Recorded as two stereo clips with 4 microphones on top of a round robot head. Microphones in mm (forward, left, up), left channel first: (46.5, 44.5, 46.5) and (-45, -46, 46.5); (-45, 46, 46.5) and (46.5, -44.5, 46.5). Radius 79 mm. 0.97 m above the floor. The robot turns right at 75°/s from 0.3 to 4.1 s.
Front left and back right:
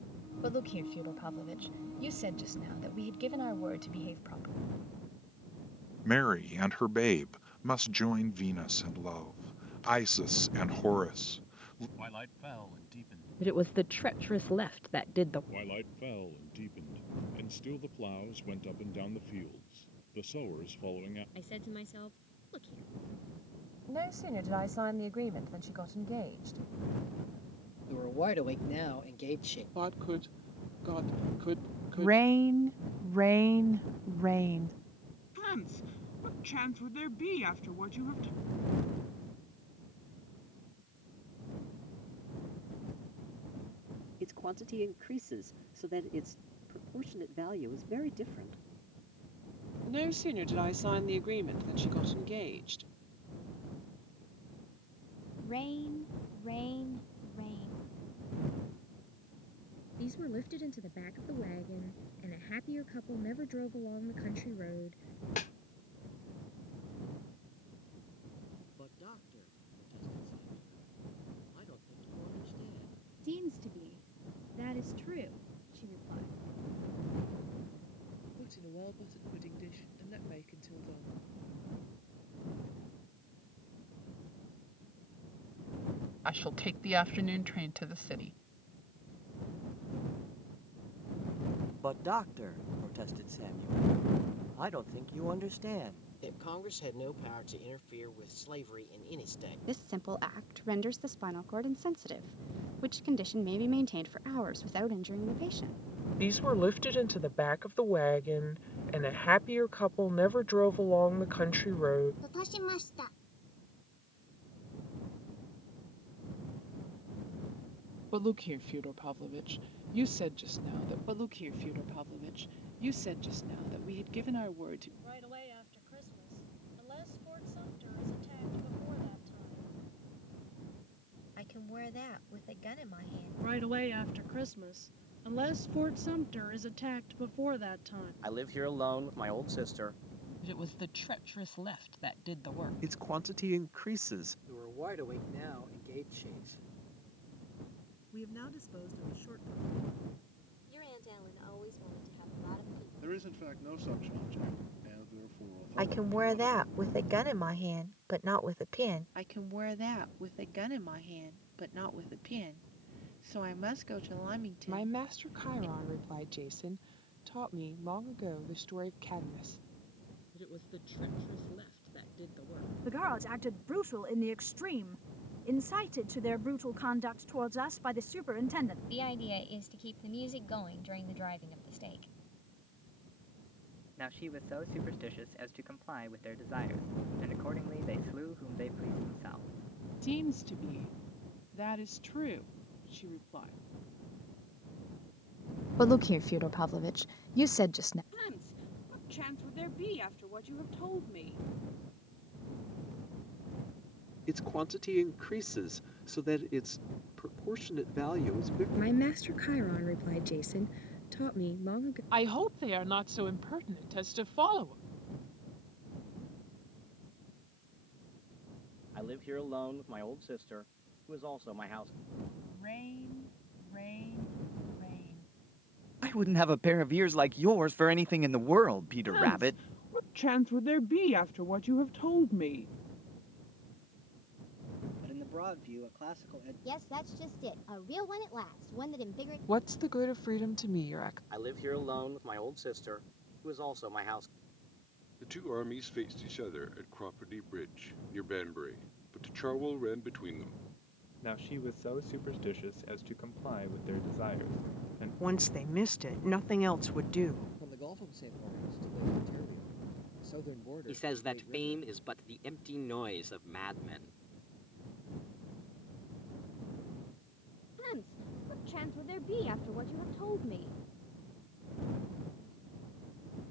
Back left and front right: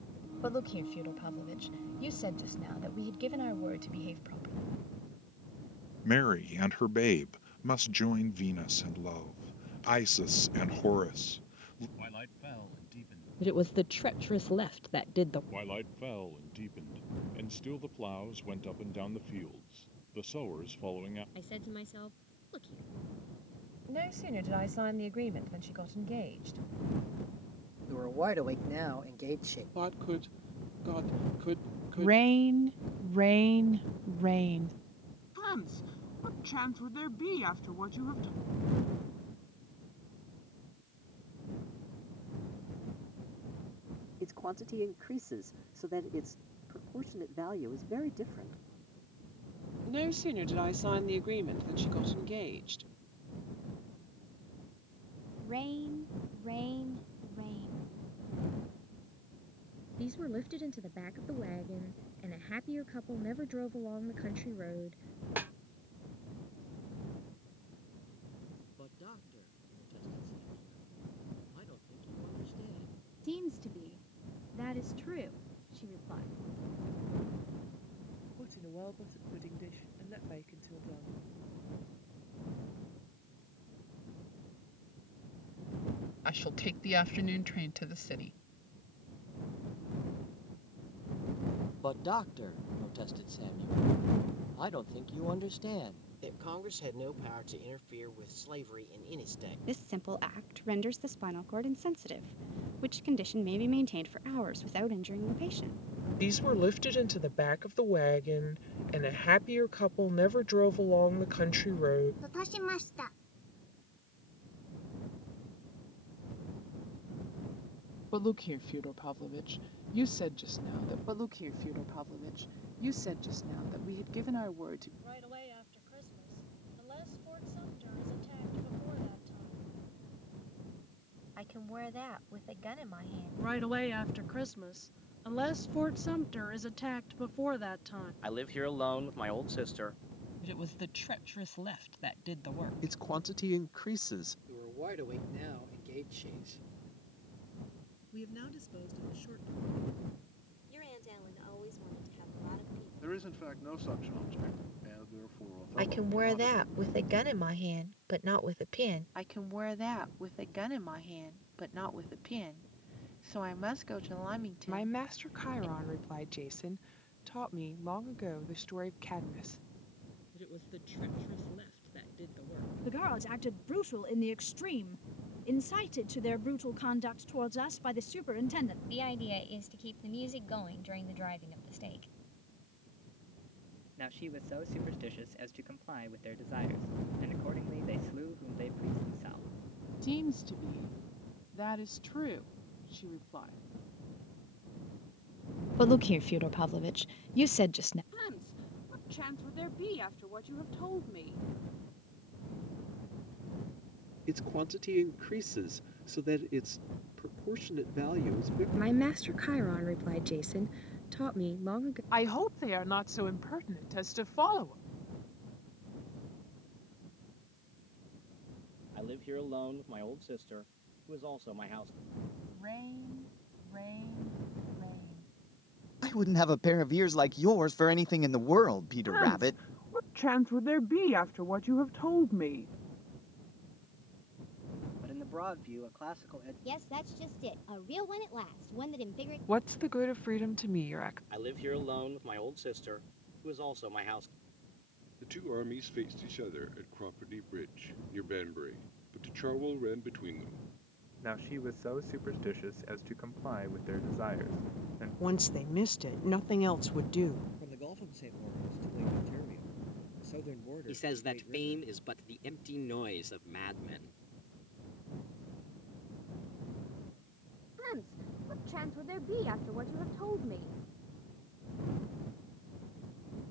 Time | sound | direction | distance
0.4 | a woman speaking | 60° left | ?
6.0 | a man speaking | 130° left | ?
12.0 | a man speaking | 130° left | ?
13.4 | a woman speaking | 120° left | ?
15.5 | a man speaking | 50° left | ?
21.4 | a woman speaking | 85° left | ?
23.9 | a woman speaking | 70° right | ?
27.9 | a man speaking | 20° left | ?
29.8 | a woman speaking | 85° right | ?
32.0 | a woman speaking | 70° right | ?
35.4 | a woman speaking | 75° left | ?
44.2 | a man speaking | 110° right | ?
49.9 | a woman speaking | 90° right | ?
55.4 | a woman speaking | straight ahead | ?
60.0 | a woman speaking | 35° left | ?
65.4 | a snare drum | 30° left | ?
68.8 | a man speaking | 90° left | ?
73.2 | a woman speaking | 130° right | ?
78.4 | a woman speaking | 60° left | ?
86.2 | a woman speaking | 145° left | ?
91.8 | a man speaking | 165° left | ?
96.2 | a man speaking | straight ahead | ?
99.7 | a woman speaking | 80° right | ?
106.2 | a woman speaking | 120° left | ?
112.2 | a woman speaking | 60° left | ?
118.1 | a woman speaking | 175° right | ?
121.1 | a woman speaking | 110° right | ?
125.0 | a woman speaking | 90° right | ?
131.4 | a woman speaking | 35° left | ?
133.4 | a woman speaking | 135° right | ?
138.2 | a man speaking | 150° right | ?
140.4 | a woman speaking | 95° left | ?
142.8 | a man speaking | 170° left | ?
144.5 | a man speaking | 65° right | ?
148.1 | a woman speaking | 120° left | ?
150.7 | a woman speaking | 95° left | ?
153.0 | a man speaking | 145° right | ?
155.8 | a woman speaking | 65° right | ?
159.2 | a woman speaking | 130° right | ?
164.7 | a woman speaking | 145° right | ?
170.3 | a woman speaking | 100° left | ?
172.8 | a woman speaking | 155° left | ?
178.9 | a woman speaking | 95° left | ?
184.0 | a man speaking | 60° right | ?
190.0 | a woman speaking | 80° left | ?
195.8 | a woman speaking | 105° left | ?
198.1 | a woman speaking | 85° left | ?
204.3 | a man speaking | 40° right | ?
208.8 | a woman speaking | 40° left | ?
212.1 | a woman speaking | 170° right | ?
218.9 | a man speaking | 55° right | ?
222.5 | a woman speaking | 15° left | ?
226.0 | a man speaking | 160° left | ?
229.1 | a woman speaking | 65° left | ?
235.0 | a man speaking | 125° right | ?
236.7 | a woman speaking | 100° left | ?
239.5 | a woman speaking | 65° left | ?
241.3 | a man speaking | 75° right | ?
245.2 | a man speaking | 40° right | ?
251.2 | a man speaking | 20° left | ?
255.2 | a woman speaking | 120° left | ?
257.6 | a man speaking | 100° left | ?
260.9 | a man speaking | 125° left | ?
267.8 | a woman speaking | 15° left | ?